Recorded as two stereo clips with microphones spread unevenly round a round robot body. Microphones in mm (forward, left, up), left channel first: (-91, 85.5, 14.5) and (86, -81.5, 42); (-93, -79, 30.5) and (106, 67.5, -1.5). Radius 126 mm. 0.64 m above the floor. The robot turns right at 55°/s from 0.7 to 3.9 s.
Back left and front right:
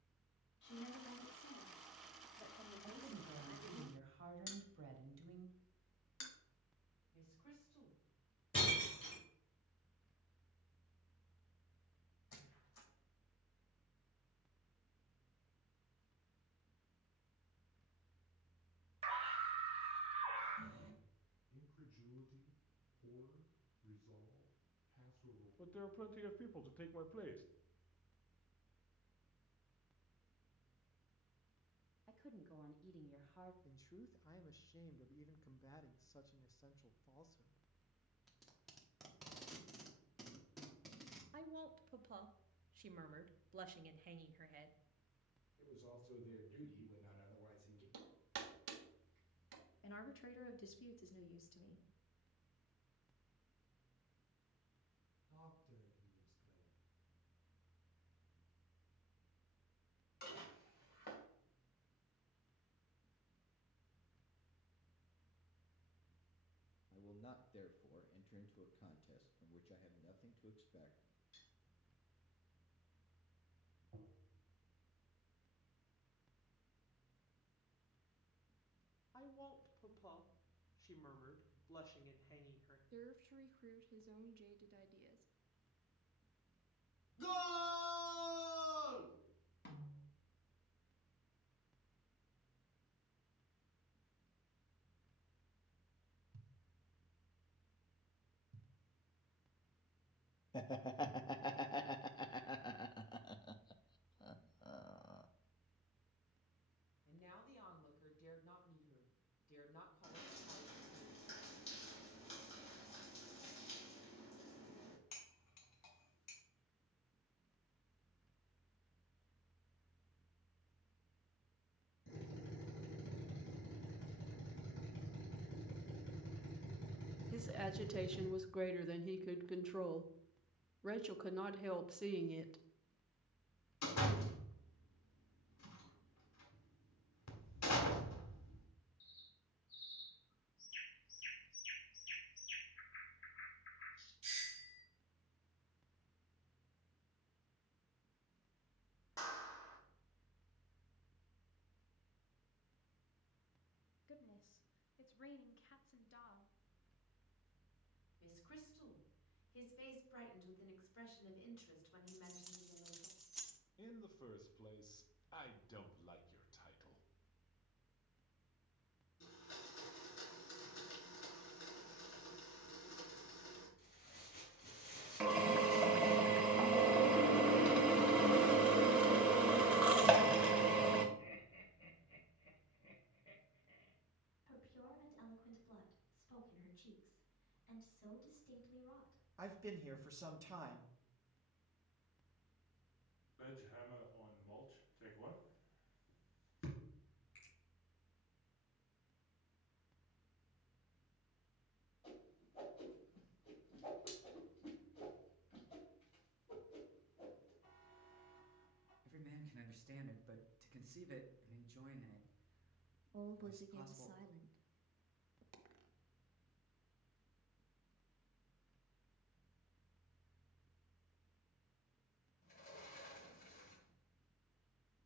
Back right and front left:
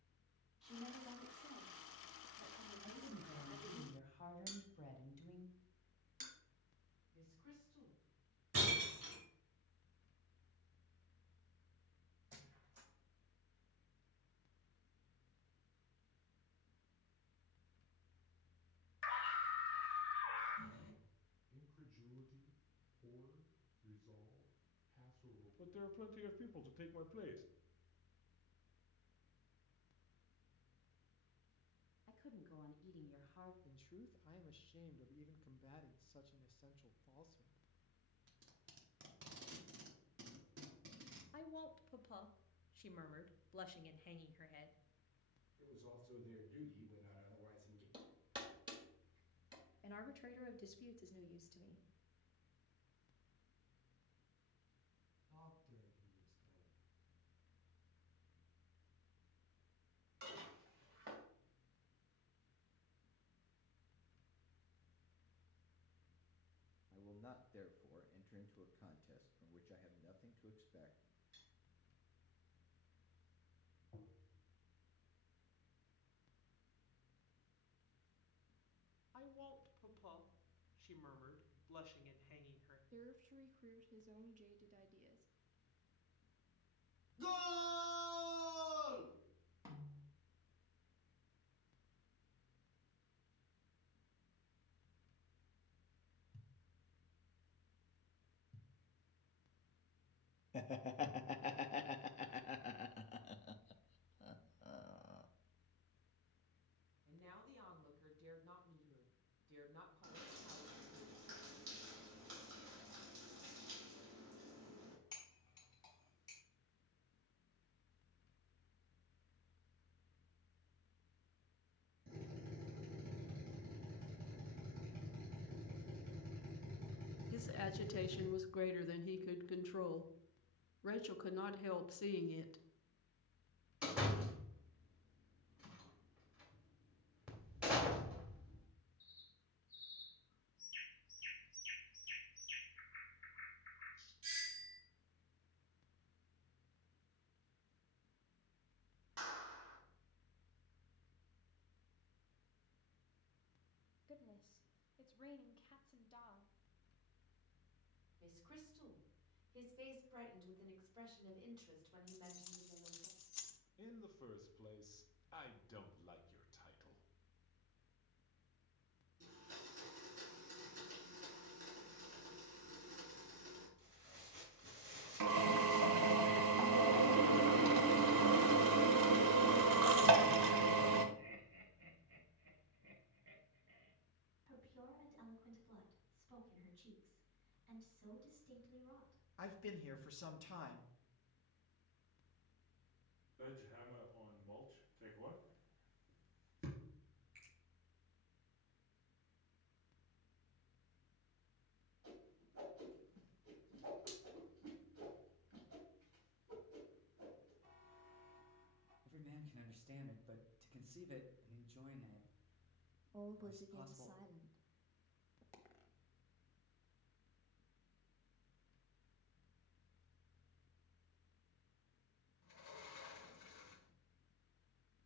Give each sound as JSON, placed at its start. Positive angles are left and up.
{"t": 0.6, "sound": "a woman speaking", "azimuth_deg": 120, "distance_m": 1.5}
{"t": 2.8, "sound": "a woman speaking", "azimuth_deg": -140, "distance_m": 1.5}
{"t": 4.5, "sound": "a bell", "azimuth_deg": 95, "distance_m": 1.6}
{"t": 7.1, "sound": "a woman speaking", "azimuth_deg": 70, "distance_m": 3.5}
{"t": 8.5, "sound": "breaking glass", "azimuth_deg": 65, "distance_m": 3.0}
{"t": 12.3, "sound": "a squeak", "azimuth_deg": 100, "distance_m": 4.0}
{"t": 19.0, "sound": "a scream", "azimuth_deg": -110, "distance_m": 1.7}
{"t": 21.5, "sound": "a man speaking", "azimuth_deg": 125, "distance_m": 2.5}
{"t": 25.6, "sound": "a man speaking", "azimuth_deg": -165, "distance_m": 0.8}
{"t": 32.1, "sound": "a woman speaking", "azimuth_deg": -140, "distance_m": 0.8}
{"t": 33.6, "sound": "a man speaking", "azimuth_deg": 165, "distance_m": 0.6}
{"t": 38.3, "sound": "tape being pulled", "azimuth_deg": 50, "distance_m": 1.2}
{"t": 41.3, "sound": "a woman speaking", "azimuth_deg": -95, "distance_m": 0.8}
{"t": 45.6, "sound": "a man speaking", "azimuth_deg": 80, "distance_m": 4.5}
{"t": 47.9, "sound": "hammering", "azimuth_deg": -35, "distance_m": 1.4}
{"t": 49.8, "sound": "a woman speaking", "azimuth_deg": 160, "distance_m": 1.1}
{"t": 55.3, "sound": "a man speaking", "azimuth_deg": 110, "distance_m": 3.5}
{"t": 60.2, "sound": "dishes clattering", "azimuth_deg": 85, "distance_m": 2.5}
{"t": 66.9, "sound": "a man speaking", "azimuth_deg": 130, "distance_m": 0.7}
{"t": 71.3, "sound": "cutlery clinking", "azimuth_deg": 85, "distance_m": 4.0}
{"t": 73.9, "sound": "tapping", "azimuth_deg": -95, "distance_m": 0.7}
{"t": 79.1, "sound": "a woman speaking", "azimuth_deg": -150, "distance_m": 1.1}
{"t": 82.9, "sound": "a woman speaking", "azimuth_deg": 0, "distance_m": 0.7}
{"t": 87.2, "sound": "a shout", "azimuth_deg": 105, "distance_m": 4.5}
{"t": 89.7, "sound": "a snare drum", "azimuth_deg": 105, "distance_m": 1.6}
{"t": 96.3, "sound": "a thud", "azimuth_deg": -60, "distance_m": 0.9}
{"t": 100.5, "sound": "laughter", "azimuth_deg": 170, "distance_m": 0.5}
{"t": 107.0, "sound": "a woman speaking", "azimuth_deg": 80, "distance_m": 2.5}
{"t": 110.0, "sound": "dripping", "azimuth_deg": 75, "distance_m": 3.5}
{"t": 115.1, "sound": "cutlery clinking", "azimuth_deg": 140, "distance_m": 1.3}
{"t": 122.1, "sound": "a drill", "azimuth_deg": 95, "distance_m": 3.5}
{"t": 127.3, "sound": "a woman speaking", "azimuth_deg": -135, "distance_m": 0.8}
{"t": 133.8, "sound": "a door slam", "azimuth_deg": 120, "distance_m": 1.9}
{"t": 139.0, "sound": "a bird", "azimuth_deg": 135, "distance_m": 1.7}
{"t": 144.2, "sound": "a doorbell", "azimuth_deg": 25, "distance_m": 1.9}
{"t": 149.2, "sound": "a clap", "azimuth_deg": 60, "distance_m": 2.0}
{"t": 154.1, "sound": "a woman speaking", "azimuth_deg": 145, "distance_m": 0.9}
{"t": 158.2, "sound": "a woman speaking", "azimuth_deg": 105, "distance_m": 2.5}
{"t": 162.1, "sound": "keys jangling", "azimuth_deg": -135, "distance_m": 0.9}
{"t": 163.8, "sound": "a man speaking", "azimuth_deg": 145, "distance_m": 1.0}
{"t": 169.2, "sound": "a blender", "azimuth_deg": 100, "distance_m": 2.5}
{"t": 173.8, "sound": "tearing paper", "azimuth_deg": 80, "distance_m": 3.0}
{"t": 175.2, "sound": "a drill", "azimuth_deg": 40, "distance_m": 1.0}
{"t": 181.2, "sound": "laughter", "azimuth_deg": 70, "distance_m": 2.5}
{"t": 184.5, "sound": "a woman speaking", "azimuth_deg": 80, "distance_m": 5.0}
{"t": 189.4, "sound": "a man speaking", "azimuth_deg": -125, "distance_m": 1.0}
{"t": 193.4, "sound": "hammering", "azimuth_deg": 95, "distance_m": 2.5}
{"t": 197.3, "sound": "a finger snap", "azimuth_deg": 90, "distance_m": 4.5}
{"t": 202.0, "sound": "a whoosh", "azimuth_deg": 70, "distance_m": 2.5}
{"t": 207.6, "sound": "a buzzer", "azimuth_deg": 85, "distance_m": 4.0}
{"t": 209.1, "sound": "a man speaking", "azimuth_deg": -10, "distance_m": 1.2}
{"t": 213.1, "sound": "a woman speaking", "azimuth_deg": -15, "distance_m": 0.6}
{"t": 215.5, "sound": "a dropped coin", "azimuth_deg": -65, "distance_m": 0.9}
{"t": 222.4, "sound": "a sliding door", "azimuth_deg": -165, "distance_m": 1.2}